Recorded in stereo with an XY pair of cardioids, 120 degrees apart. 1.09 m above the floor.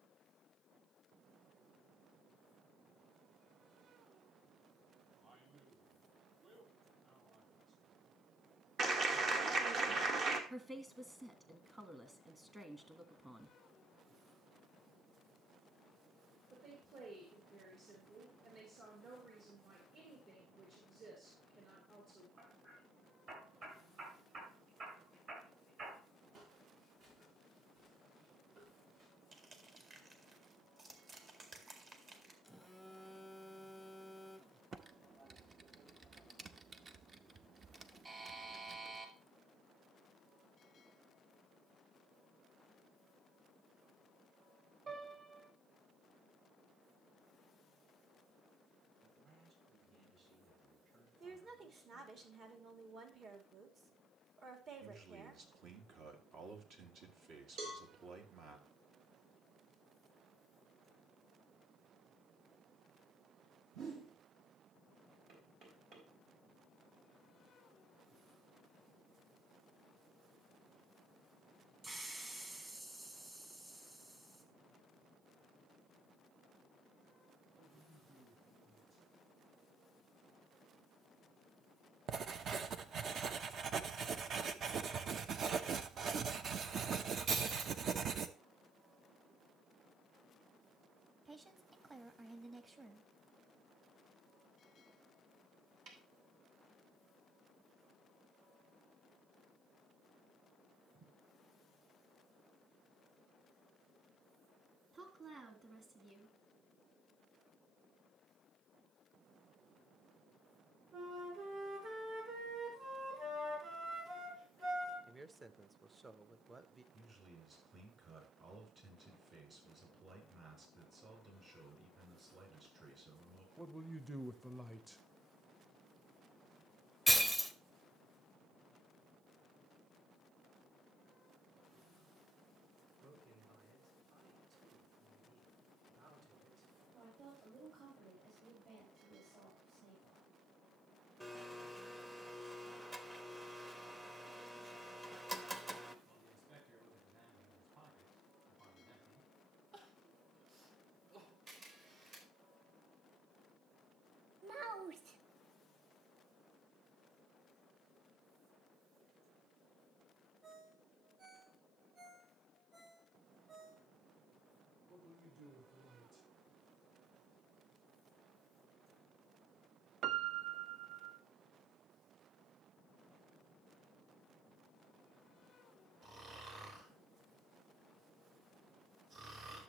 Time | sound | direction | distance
5.2 | a man speaking | 30° right | 7 m
8.8 | a clap | 50° right | 1.6 m
10.5 | a woman speaking | 15° right | 1.4 m
16.5 | a woman speaking | 55° right | 3.5 m
22.4 | hammering | 50° right | 7 m
26.3 | footsteps | 70° right | 6 m
29.3 | crushing | 40° right | 1.9 m
32.4 | a phone buzzing | 5° right | 0.9 m
34.7 | typing on a keyboard | 30° right | 0.8 m
38.0 | a buzzer | 20° right | 2.5 m
44.9 | a piano | 50° right | 5.5 m
49.0 | a man speaking | 45° right | 8 m
51.2 | a woman speaking | 50° right | 2.5 m
54.8 | a man speaking | 65° right | 2 m
57.6 | a cowbell | 55° right | 3.5 m
63.7 | a whoosh | 65° right | 2.5 m
65.3 | knocking | 65° right | 4 m
71.8 | a hiss | 20° right | 1.7 m
77.5 | a man speaking | 50° right | 7 m
82.1 | writing | 45° right | 0.8 m
87.3 | breaking glass | 60° right | 1.2 m
91.2 | a woman speaking | 25° right | 1.5 m
95.9 | a snare drum | 70° right | 3 m
100.9 | a thud | 45° right | 3 m
104.9 | a woman speaking | 30° right | 3 m
110.9 | a flute | 70° right | 5 m
115.1 | a man speaking | 20° right | 0.8 m
116.9 | a man speaking | 40° right | 7 m
123.6 | a man speaking | 5° right | 0.7 m
127.1 | breaking glass | 10° right | 0.9 m
133.0 | a man speaking | 60° right | 4 m
136.9 | a woman speaking | 45° right | 5 m
141.2 | a blender | 15° right | 0.9 m
146.1 | a man speaking | 45° right | 7 m
149.7 | crying | 55° right | 3.5 m
151.5 | a camera shutter | 50° right | 4.5 m
154.4 | a child speaking | 60° right | 1.1 m
160.4 | a ringtone | 30° right | 8.5 m
164.9 | a man speaking | 60° right | 5 m
170.0 | a piano | 60° right | 0.5 m
176.0 | snoring | 50° right | 4 m